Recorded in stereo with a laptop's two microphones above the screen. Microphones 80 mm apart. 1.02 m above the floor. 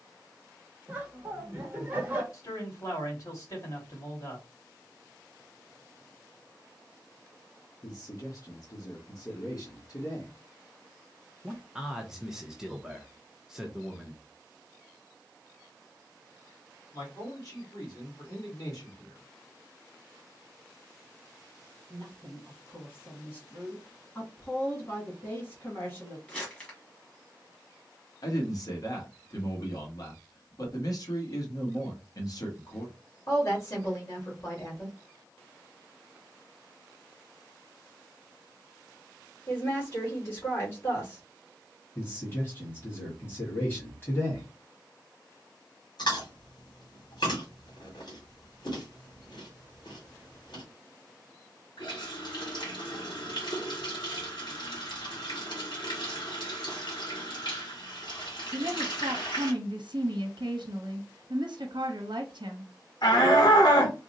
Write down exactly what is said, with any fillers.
Stir in flour until stiff enough to mold up. These suggestions deserve consideration today. What odds, Missus Dilber? Said the woman. My own chief reason for indignation here. Nothing, of course, said Miss Drew, appalled by the base commercial of... I didn't say that, de Morbihan laughed, but the mystery is no more in certain quarters. Oh, that's simple enough, replied Ethel. His master he describes thus. His suggestions deserve consideration today. He never stopped coming to see me occasionally, and Mister Carter liked him.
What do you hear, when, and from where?
0.9 s laughter: 20° right (ahead or behind), 0.9 m
2.3 s a man speaking: 40° left (ahead or behind), 2 m
7.8 s a man speaking: 45° left (ahead or behind), 1.2 m
11.4 s a man speaking: 5° right (ahead or behind), 0.6 m
16.9 s a man speaking: 45° left (ahead or behind), 2.0 m
21.9 s a woman speaking: 25° left (ahead or behind), 1.8 m
26.3 s crumpling: 15° left (ahead or behind), 1.5 m
28.2 s a man speaking: 50° left (ahead or behind), 1.1 m
33.3 s a woman speaking: 40° left (ahead or behind), 1.8 m
39.5 s a woman speaking: 40° left (ahead or behind), 2.5 m
42.0 s a man speaking: 30° left (ahead or behind), 1.7 m
46.0 s chewing: 65° left (ahead or behind), 2 m
51.8 s a running tap: 70° left (ahead or behind), 2.5 m
58.5 s a woman speaking: 75° right (ahead or behind), 1.1 m
63.0 s a shout: 65° left (ahead or behind), 1.0 m